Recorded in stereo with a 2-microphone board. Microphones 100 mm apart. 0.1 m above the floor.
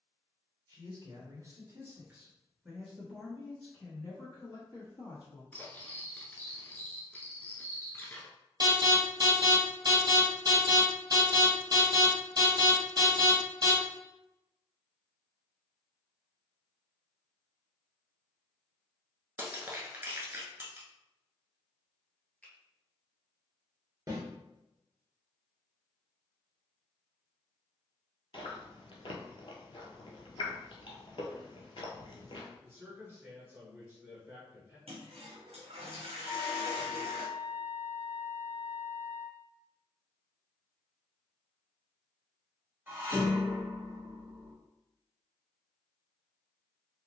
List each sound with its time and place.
0.7 s a man speaking: 40° right (ahead or behind), 1.8 m; by 5.4 s 45° left (ahead or behind), 1.9 m
5.5 s cutlery clinking: 15° left (ahead or behind), 0.6 m
8.6 s an alarm: 40° right (ahead or behind), 1.4 m
19.4 s crushing: 20° right (ahead or behind), 0.8 m
22.4 s a finger snap: 15° left (ahead or behind), 1.4 m
24.1 s a snare drum: 30° right (ahead or behind), 1.5 m
28.3 s chewing: 60° left (ahead or behind), 0.8 m
32.6 s a man speaking: 20° right (ahead or behind), 1.5 m
34.9 s a toilet flushing: 75° right (ahead or behind), 1.1 m
36.3 s a trumpet: 55° left (ahead or behind), 0.7 m
42.9 s dishes clattering: 20° right (ahead or behind), 1.2 m